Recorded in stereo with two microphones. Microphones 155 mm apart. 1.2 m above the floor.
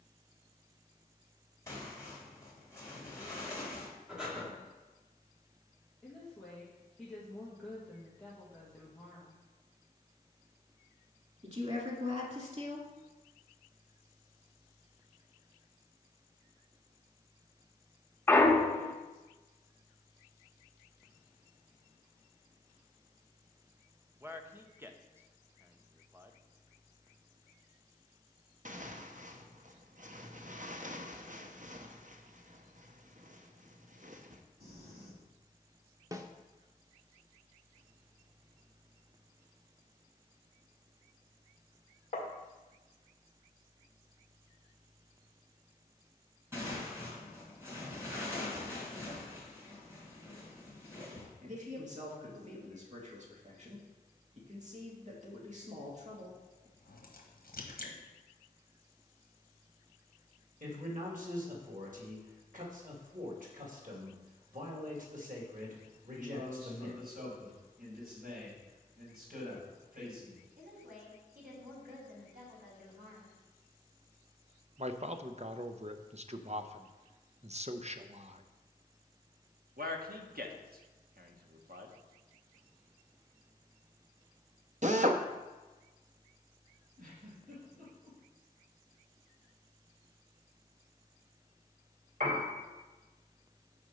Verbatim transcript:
In this way, he does more good than the devil does him harm. Did you ever go out to steal? Where can you get it? Henry replied. And if he himself could believe in this virtuous perfection, he conceived that there would be small trouble. It renounces authority, cuts athwart custom, violates the sacred, rejects he rose the from the sofa in dismay and stood up, facing me. In this way, he does more good than the devil does him harm. My father got over it, Mister Boffin, and so shall I. Where can you get it? Harrington replied.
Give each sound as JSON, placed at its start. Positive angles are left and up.
{"t": 1.7, "sound": "tearing paper", "side_deg": 20, "distance_m": 3.0}
{"t": 4.1, "sound": "breathing", "side_deg": -5, "distance_m": 2.5}
{"t": 6.0, "sound": "a woman speaking", "side_deg": 5, "distance_m": 1.6}
{"t": 11.4, "sound": "a woman speaking", "side_deg": -45, "distance_m": 2.0}
{"t": 18.3, "sound": "a clunk", "side_deg": 10, "distance_m": 0.7}
{"t": 24.2, "sound": "a man speaking", "side_deg": -15, "distance_m": 0.8}
{"t": 28.6, "sound": "tearing paper", "side_deg": -55, "distance_m": 0.8}
{"t": 34.6, "sound": "crumpling", "side_deg": -80, "distance_m": 2.5}
{"t": 36.1, "sound": "a snare drum", "side_deg": -20, "distance_m": 0.7}
{"t": 42.1, "sound": "tapping", "side_deg": 50, "distance_m": 1.6}
{"t": 46.5, "sound": "tearing paper", "side_deg": -15, "distance_m": 4.5}
{"t": 51.4, "sound": "a man speaking", "side_deg": -50, "distance_m": 2.5}
{"t": 56.8, "sound": "a crack", "side_deg": 70, "distance_m": 1.4}
{"t": 60.6, "sound": "a man speaking", "side_deg": -60, "distance_m": 2.5}
{"t": 66.2, "sound": "a man speaking", "side_deg": -75, "distance_m": 4.5}
{"t": 70.6, "sound": "a woman speaking", "side_deg": -80, "distance_m": 4.0}
{"t": 74.8, "sound": "a man speaking", "side_deg": -45, "distance_m": 0.6}
{"t": 79.8, "sound": "a man speaking", "side_deg": -70, "distance_m": 1.1}
{"t": 84.8, "sound": "a drill", "side_deg": -50, "distance_m": 0.6}
{"t": 87.0, "sound": "a giggle", "side_deg": -65, "distance_m": 3.5}
{"t": 92.2, "sound": "a piano", "side_deg": -65, "distance_m": 3.0}